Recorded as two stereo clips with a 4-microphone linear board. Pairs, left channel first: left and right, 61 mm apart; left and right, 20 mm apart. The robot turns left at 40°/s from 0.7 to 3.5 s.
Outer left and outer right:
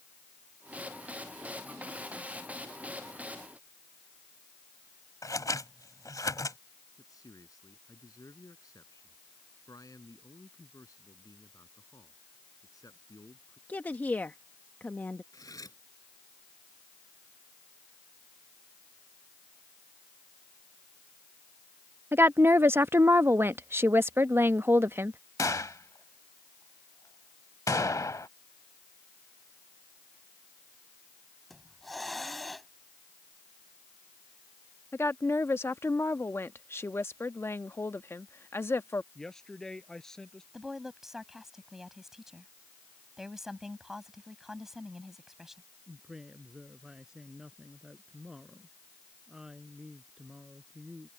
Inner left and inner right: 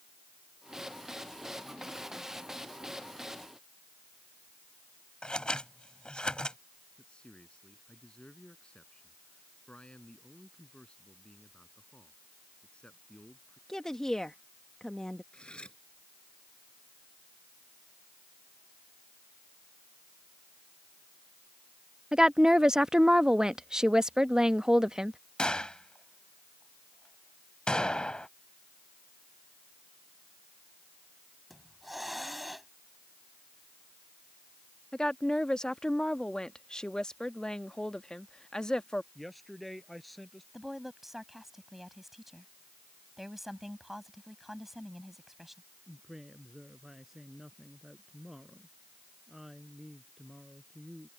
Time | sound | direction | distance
5.2 | scissors | 65° left (ahead or behind) | ?
7.0 | a man speaking | 70° left (ahead or behind) | ?
13.7 | a woman speaking | 25° left (ahead or behind) | ?
15.3 | cutlery clinking | 75° left (ahead or behind) | ?
22.1 | a woman speaking | 40° right (ahead or behind) | ?
25.4 | a gunshot | 65° left (ahead or behind) | ?
31.5 | a hiss | centre (ahead or behind) | ?
34.9 | a woman speaking | 40° left (ahead or behind) | ?
39.1 | a man speaking | 10° left (ahead or behind) | ?
40.5 | a woman speaking | 5° right (ahead or behind) | ?
45.9 | a woman speaking | 10° right (ahead or behind) | ?